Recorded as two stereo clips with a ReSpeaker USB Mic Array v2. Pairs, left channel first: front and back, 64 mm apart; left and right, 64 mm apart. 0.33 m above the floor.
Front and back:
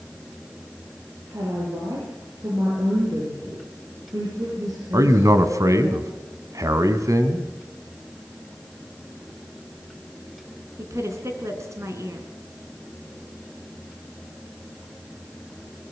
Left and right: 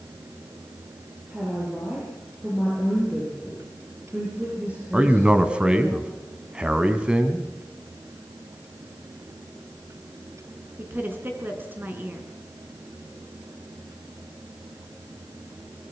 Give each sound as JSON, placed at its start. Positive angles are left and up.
{"t": 1.3, "sound": "a woman speaking", "azimuth_deg": -160, "distance_m": 7.0}
{"t": 4.9, "sound": "a man speaking", "azimuth_deg": -165, "distance_m": 2.0}
{"t": 10.8, "sound": "a woman speaking", "azimuth_deg": -150, "distance_m": 4.0}